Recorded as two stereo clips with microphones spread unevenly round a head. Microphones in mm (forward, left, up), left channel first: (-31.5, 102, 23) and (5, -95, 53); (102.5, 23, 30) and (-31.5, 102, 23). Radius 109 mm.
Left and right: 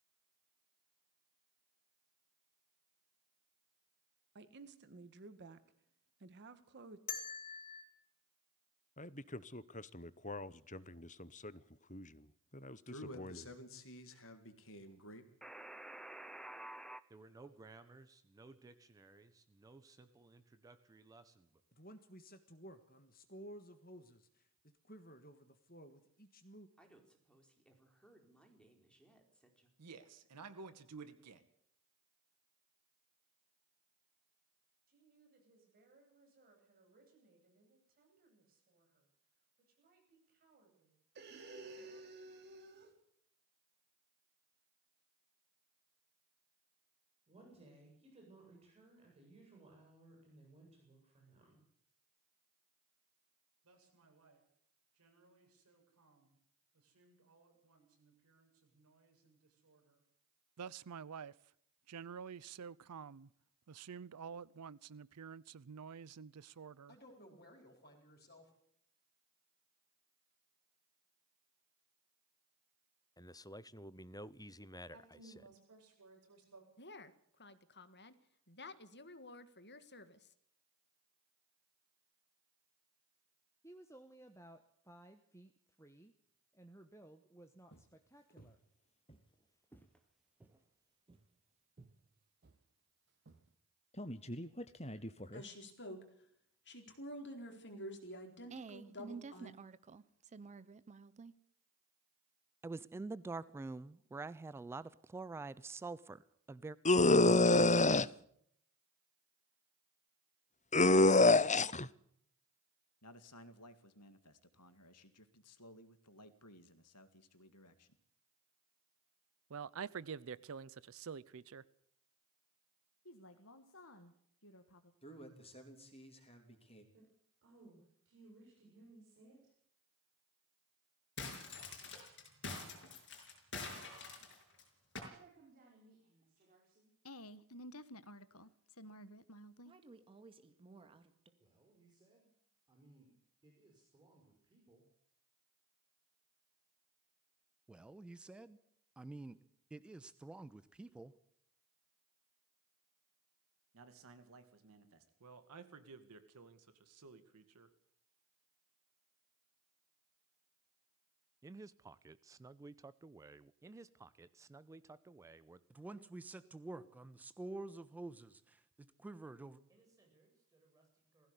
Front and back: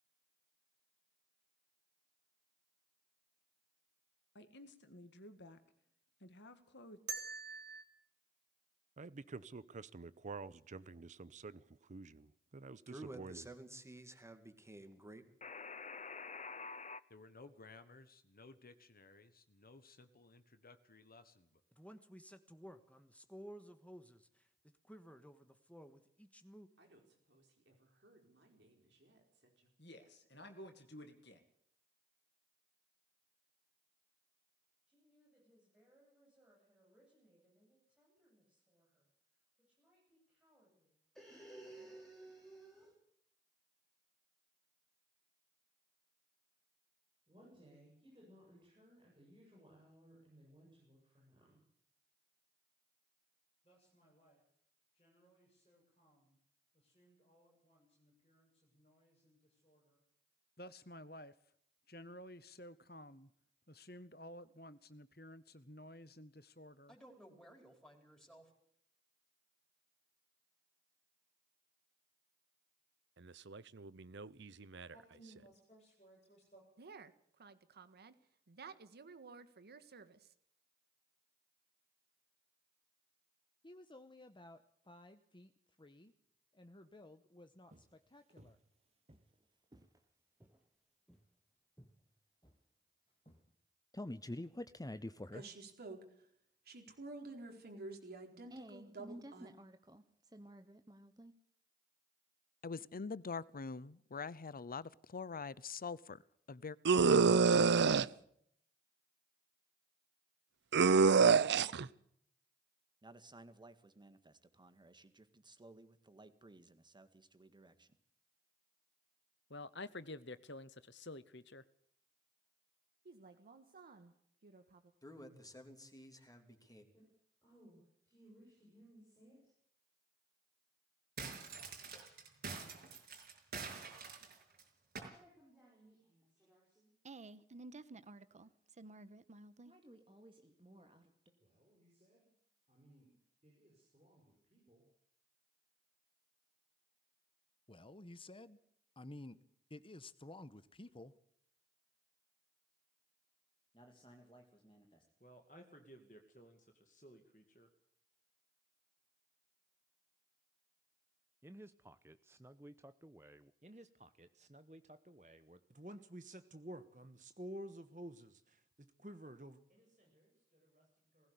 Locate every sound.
4.3 s a woman speaking: 40° right, 1.9 m
7.1 s a bell: 150° left, 3 m
9.0 s a man speaking: 150° left, 0.7 m
12.9 s a man speaking: 75° left, 2.5 m
15.4 s a buzzer: 10° left, 0.7 m
17.1 s a man speaking: 5° right, 1.3 m
21.7 s a man speaking: 50° left, 1.4 m
26.8 s a woman speaking: 175° right, 4.5 m
29.8 s a man speaking: 70° right, 2 m
34.9 s a woman speaking: 125° right, 9.5 m
41.1 s breathing: 120° right, 4 m
47.3 s a woman speaking: 140° right, 8.5 m
53.6 s a man speaking: 95° right, 8 m
60.6 s a man speaking: 75° right, 0.6 m
66.9 s a woman speaking: 55° left, 4.5 m
73.2 s a man speaking: 175° left, 0.7 m
74.9 s a woman speaking: 95° right, 9.5 m
76.8 s a woman speaking: 140° left, 1.6 m
83.6 s a woman speaking: 20° left, 1.0 m
87.7 s footsteps: 130° left, 2.5 m; by 93.5 s 90° right, 3.5 m
93.9 s a man speaking: 35° left, 0.7 m
95.3 s a woman speaking: 135° left, 4.5 m
98.5 s a woman speaking: 135° right, 1.1 m
102.6 s a woman speaking: straight ahead, 0.7 m
106.8 s a scream: 160° left, 0.7 m
113.0 s a man speaking: 85° left, 1.9 m
119.5 s a man speaking: 55° right, 0.8 m
123.0 s a woman speaking: 125° left, 1.7 m
125.0 s a man speaking: 35° left, 3.5 m
126.9 s a woman speaking: 110° right, 7.5 m
131.2 s breaking glass: 135° left, 5.5 m
135.1 s a woman speaking: 125° right, 5 m
137.1 s a woman speaking: 115° left, 1.1 m
139.7 s a woman speaking: 140° right, 2 m
141.4 s a man speaking: 150° right, 5 m
147.7 s a man speaking: 10° right, 0.8 m
153.7 s a man speaking: 100° right, 3 m
155.2 s a man speaking: 90° right, 2.5 m
161.4 s a man speaking: 135° right, 0.6 m
163.6 s a man speaking: 150° right, 0.9 m
165.7 s a man speaking: 155° right, 1.1 m
169.7 s a man speaking: 155° right, 8.5 m